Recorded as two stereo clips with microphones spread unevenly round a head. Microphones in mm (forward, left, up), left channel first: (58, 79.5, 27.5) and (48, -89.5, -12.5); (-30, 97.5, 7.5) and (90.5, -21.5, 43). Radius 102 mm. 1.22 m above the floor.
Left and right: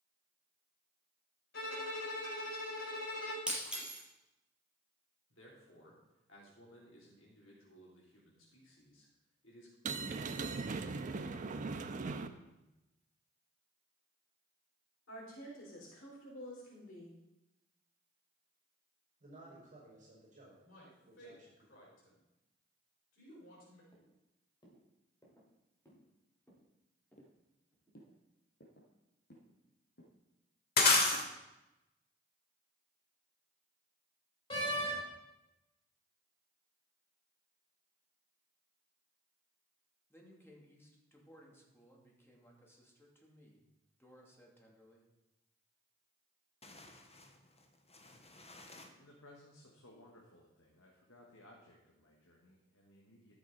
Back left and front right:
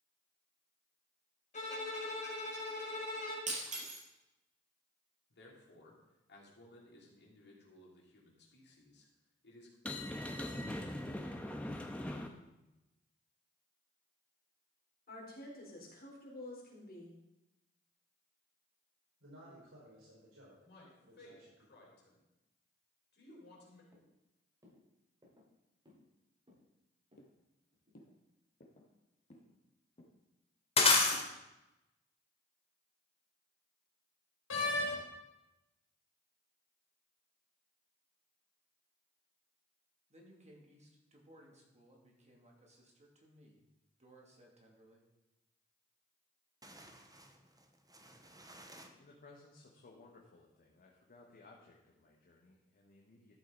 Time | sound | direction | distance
1.5 | a violin | 90° left | 5 m
3.5 | breaking glass | 5° right | 4.5 m
5.3 | a man speaking | 120° left | 3 m
9.8 | a bell | 125° right | 0.5 m
15.1 | a woman speaking | 105° left | 4 m
19.2 | a man speaking | 45° right | 5 m
20.6 | a man speaking | 115° left | 4.5 m
23.9 | footsteps | 30° left | 6 m
27.2 | footsteps | 115° left | 2 m
30.8 | breaking glass | 75° left | 1.9 m
34.5 | a door slam | 150° left | 3.5 m
40.1 | a man speaking | 5° left | 2.5 m
46.6 | tearing paper | 30° left | 1.2 m
49.0 | a man speaking | 105° left | 1.5 m